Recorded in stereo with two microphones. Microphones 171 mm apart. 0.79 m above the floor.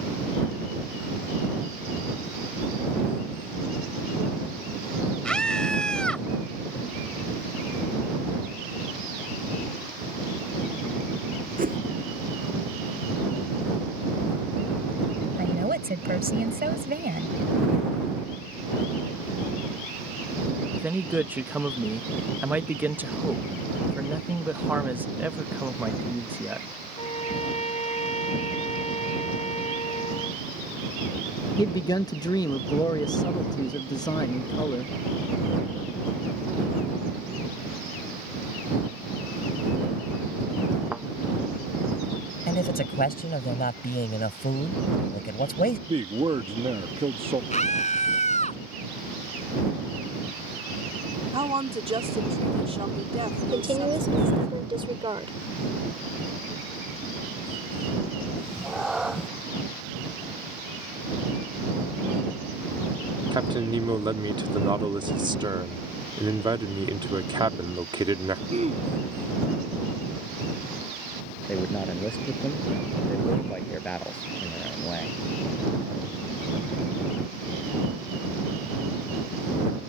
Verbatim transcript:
said Percy, and so is Van. If any good should come of me, I might begin to hope, for nothing but harm has ever come of my deeds yet. He had begun to dream of glorious subtleties of design and color. And if it's a question of there not being enough food, look at what's wasted. Big words in there, killed so... How unjust and treated shall be death. Continuous and disregard. Captain Nemo led me to the Nautilus's stern and invited me into a cabin located next. They would not enlist with them. They would fight their battles in their own way.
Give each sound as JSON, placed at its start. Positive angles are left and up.
{"t": 5.2, "sound": "a scream", "side_deg": 5}
{"t": 11.6, "sound": "a whoosh", "side_deg": -55}
{"t": 15.4, "sound": "a woman speaking", "side_deg": -65}
{"t": 20.8, "sound": "a man speaking", "side_deg": -10}
{"t": 27.0, "sound": "a trumpet", "side_deg": 40}
{"t": 31.6, "sound": "a man speaking", "side_deg": 25}
{"t": 40.9, "sound": "a thud", "side_deg": -5}
{"t": 42.5, "sound": "a man speaking", "side_deg": 65}
{"t": 45.9, "sound": "a man speaking", "side_deg": -35}
{"t": 47.5, "sound": "a scream", "side_deg": 45}
{"t": 51.3, "sound": "a woman speaking", "side_deg": -35}
{"t": 53.5, "sound": "a woman speaking", "side_deg": -30}
{"t": 58.4, "sound": "a cat meowing", "side_deg": -5}
{"t": 63.3, "sound": "a man speaking", "side_deg": -25}
{"t": 68.5, "sound": "throat clearing", "side_deg": -40}
{"t": 71.5, "sound": "a man speaking", "side_deg": 5}